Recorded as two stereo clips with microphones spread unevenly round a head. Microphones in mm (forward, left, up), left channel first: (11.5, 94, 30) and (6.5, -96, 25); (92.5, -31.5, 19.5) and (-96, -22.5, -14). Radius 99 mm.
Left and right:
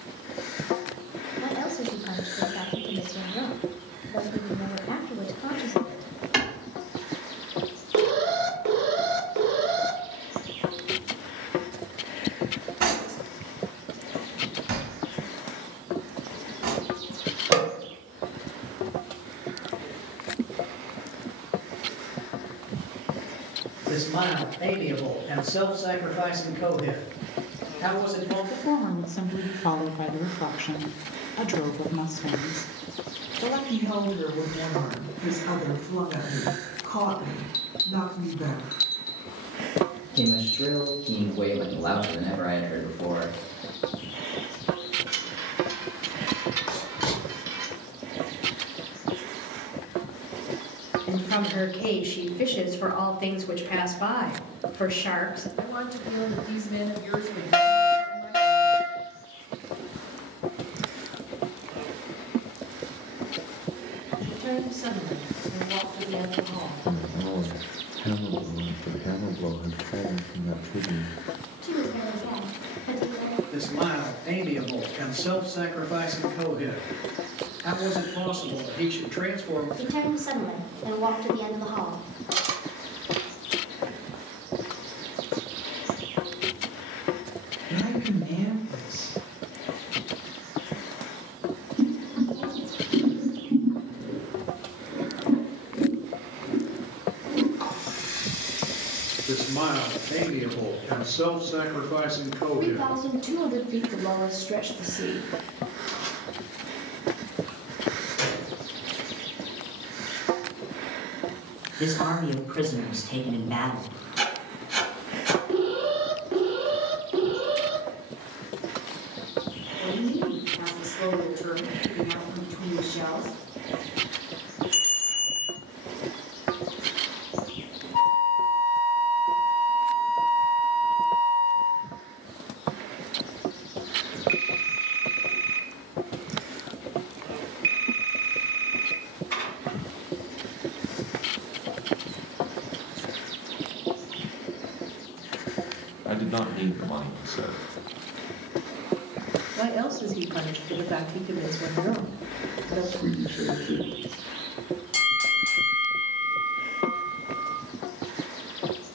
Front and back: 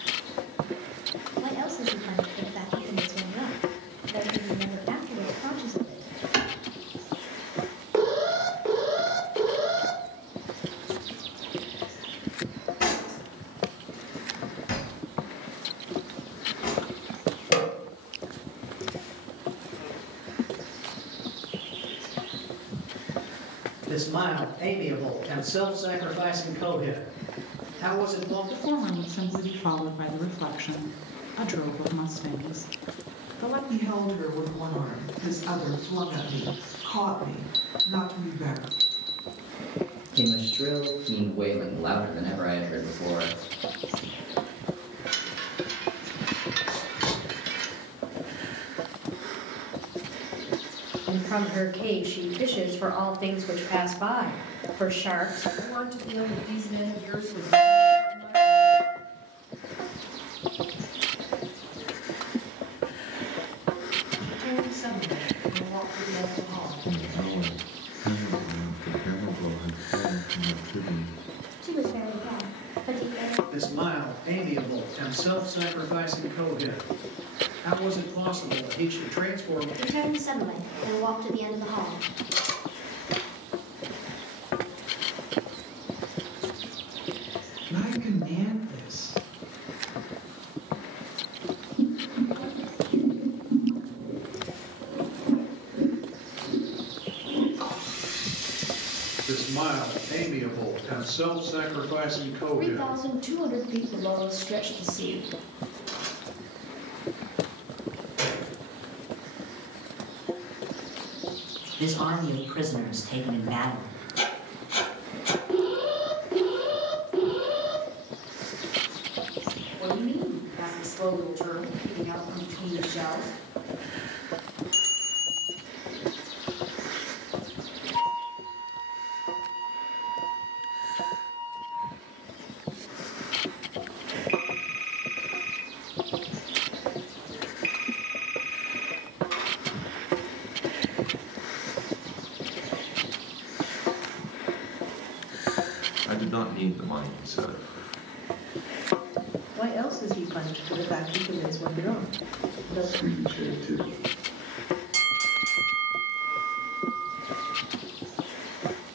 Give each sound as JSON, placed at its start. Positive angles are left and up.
{"t": 1.4, "sound": "a woman speaking", "azimuth_deg": 150, "distance_m": 0.7}
{"t": 6.3, "sound": "a clap", "azimuth_deg": 180, "distance_m": 1.9}
{"t": 7.9, "sound": "an alarm", "azimuth_deg": -115, "distance_m": 0.8}
{"t": 12.8, "sound": "cutlery clinking", "azimuth_deg": -45, "distance_m": 0.8}
{"t": 17.5, "sound": "a snare drum", "azimuth_deg": -30, "distance_m": 0.8}
{"t": 23.9, "sound": "a man speaking", "azimuth_deg": 150, "distance_m": 1.2}
{"t": 28.5, "sound": "a woman speaking", "azimuth_deg": 35, "distance_m": 0.5}
{"t": 33.7, "sound": "a woman speaking", "azimuth_deg": 135, "distance_m": 2.5}
{"t": 37.5, "sound": "a bell", "azimuth_deg": 110, "distance_m": 0.7}
{"t": 40.1, "sound": "a man speaking", "azimuth_deg": 150, "distance_m": 1.1}
{"t": 45.1, "sound": "a chime", "azimuth_deg": -165, "distance_m": 0.6}
{"t": 46.7, "sound": "writing", "azimuth_deg": 50, "distance_m": 0.8}
{"t": 51.1, "sound": "a woman speaking", "azimuth_deg": 115, "distance_m": 0.9}
{"t": 55.6, "sound": "a woman speaking", "azimuth_deg": 65, "distance_m": 1.0}
{"t": 57.5, "sound": "a fire alarm", "azimuth_deg": 110, "distance_m": 2.0}
{"t": 64.2, "sound": "a woman speaking", "azimuth_deg": -165, "distance_m": 2.5}
{"t": 66.8, "sound": "a man speaking", "azimuth_deg": 25, "distance_m": 0.5}
{"t": 71.6, "sound": "a woman speaking", "azimuth_deg": 105, "distance_m": 1.3}
{"t": 73.5, "sound": "a man speaking", "azimuth_deg": 175, "distance_m": 1.3}
{"t": 79.8, "sound": "a woman speaking", "azimuth_deg": -155, "distance_m": 1.0}
{"t": 82.3, "sound": "cutlery clinking", "azimuth_deg": -35, "distance_m": 0.8}
{"t": 87.7, "sound": "a woman speaking", "azimuth_deg": 110, "distance_m": 1.1}
{"t": 91.8, "sound": "boiling", "azimuth_deg": 165, "distance_m": 1.5}
{"t": 97.6, "sound": "a running tap", "azimuth_deg": 80, "distance_m": 1.3}
{"t": 99.3, "sound": "a man speaking", "azimuth_deg": 150, "distance_m": 1.7}
{"t": 102.6, "sound": "a woman speaking", "azimuth_deg": -155, "distance_m": 1.9}
{"t": 105.9, "sound": "crushing", "azimuth_deg": -170, "distance_m": 2.0}
{"t": 108.2, "sound": "a gunshot", "azimuth_deg": 135, "distance_m": 2.5}
{"t": 111.8, "sound": "a man speaking", "azimuth_deg": 170, "distance_m": 1.7}
{"t": 114.2, "sound": "writing", "azimuth_deg": 0, "distance_m": 1.0}
{"t": 115.5, "sound": "an alarm", "azimuth_deg": -115, "distance_m": 0.8}
{"t": 119.8, "sound": "a woman speaking", "azimuth_deg": 125, "distance_m": 2.0}
{"t": 124.7, "sound": "a bell", "azimuth_deg": 75, "distance_m": 1.2}
{"t": 127.9, "sound": "a flute", "azimuth_deg": 60, "distance_m": 1.2}
{"t": 134.3, "sound": "a phone ringing", "azimuth_deg": -60, "distance_m": 0.7}
{"t": 139.3, "sound": "dishes clattering", "azimuth_deg": 170, "distance_m": 2.5}
{"t": 146.1, "sound": "a man speaking", "azimuth_deg": 25, "distance_m": 0.6}
{"t": 149.6, "sound": "a woman speaking", "azimuth_deg": -90, "distance_m": 0.7}
{"t": 151.9, "sound": "a squeak", "azimuth_deg": 175, "distance_m": 2.5}
{"t": 154.9, "sound": "a bell", "azimuth_deg": 145, "distance_m": 1.0}